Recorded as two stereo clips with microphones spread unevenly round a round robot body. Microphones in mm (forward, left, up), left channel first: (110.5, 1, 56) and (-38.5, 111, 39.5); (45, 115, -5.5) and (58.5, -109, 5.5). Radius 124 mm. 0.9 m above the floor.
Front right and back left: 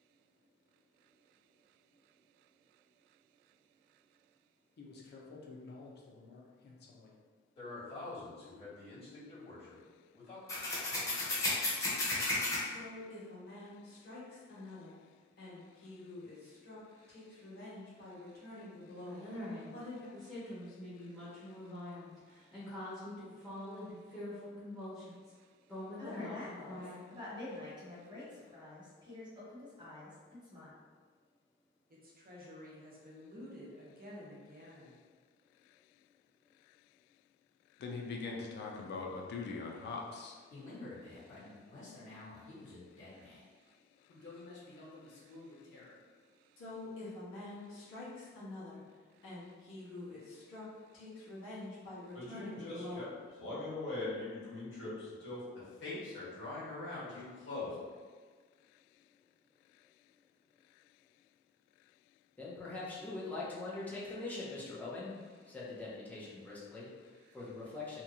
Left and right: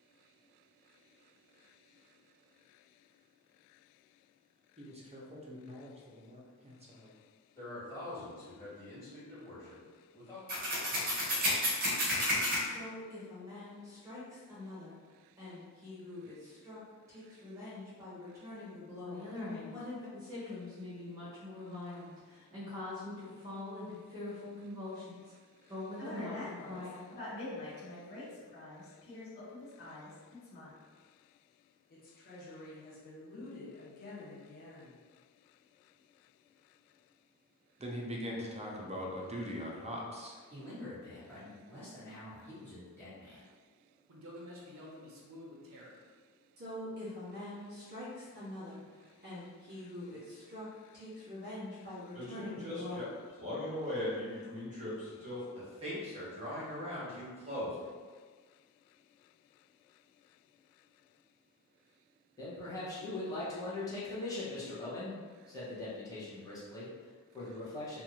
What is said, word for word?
He was careful to acknowledge the remark and sorrow. There are thousands who have the instinct of worship without. So if a man strikes another, and he who is struck takes revenge by returning the blow. On the other hand, what if the symptoms may be much more violent and cause him to fall into fearful convulsions? Go with the help. About midnight, to my great surprise, Piers opened his eyes and smiled. Its treasury has been looted again and again. Then he began to talk about a duty on Hobbs. He lingered a bit, but in less than an hour he was a dead man. Gilgamesh beheld him swoon with terror. So if a man strikes another, and he who is struck takes revenge by returning the blow. But you just kept plugging away at me between trips until the fates are drawing around you close. Then perhaps you would like to undertake the mission, Mister Owen, said the deputation briskly, for the reflection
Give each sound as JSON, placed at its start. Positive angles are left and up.
{"t": 4.8, "sound": "a man speaking", "azimuth_deg": -25, "distance_m": 0.7}
{"t": 7.5, "sound": "a man speaking", "azimuth_deg": 20, "distance_m": 1.9}
{"t": 10.5, "sound": "scissors", "azimuth_deg": -110, "distance_m": 0.7}
{"t": 12.7, "sound": "a woman speaking", "azimuth_deg": -10, "distance_m": 1.6}
{"t": 19.1, "sound": "a woman speaking", "azimuth_deg": -140, "distance_m": 0.8}
{"t": 26.0, "sound": "a woman speaking", "azimuth_deg": 80, "distance_m": 1.4}
{"t": 31.9, "sound": "a woman speaking", "azimuth_deg": 135, "distance_m": 0.7}
{"t": 37.8, "sound": "a man speaking", "azimuth_deg": -25, "distance_m": 0.5}
{"t": 40.5, "sound": "a man speaking", "azimuth_deg": 15, "distance_m": 1.9}
{"t": 44.1, "sound": "a man speaking", "azimuth_deg": -65, "distance_m": 0.6}
{"t": 46.6, "sound": "a woman speaking", "azimuth_deg": -40, "distance_m": 1.3}
{"t": 52.1, "sound": "a man speaking", "azimuth_deg": -30, "distance_m": 1.5}
{"t": 55.5, "sound": "a man speaking", "azimuth_deg": -20, "distance_m": 1.3}
{"t": 62.4, "sound": "a man speaking", "azimuth_deg": 45, "distance_m": 0.8}